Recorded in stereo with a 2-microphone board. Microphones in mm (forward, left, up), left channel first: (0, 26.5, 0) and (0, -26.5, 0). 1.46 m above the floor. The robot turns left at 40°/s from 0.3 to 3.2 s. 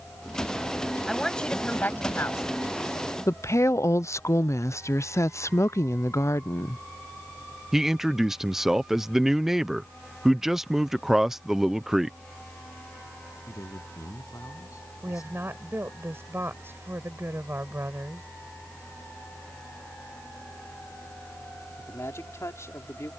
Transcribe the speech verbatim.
I want you to come back to the house. The pale old schoolmaster sat smoking in the garden. He introduced himself as the new neighbor who'd just moved across the little creek. We have not built this box for the good of our brothers. With the magic touch of the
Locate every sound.
1.1 s a woman speaking: straight behind; by 3.2 s 95° left
3.3 s a woman speaking: 65° left (ahead or behind)
7.7 s a man speaking: 10° right (ahead or behind)
13.5 s a man speaking: 80° left
15.0 s a woman speaking: 50° right (ahead or behind)
21.8 s a man speaking: 65° left (ahead or behind)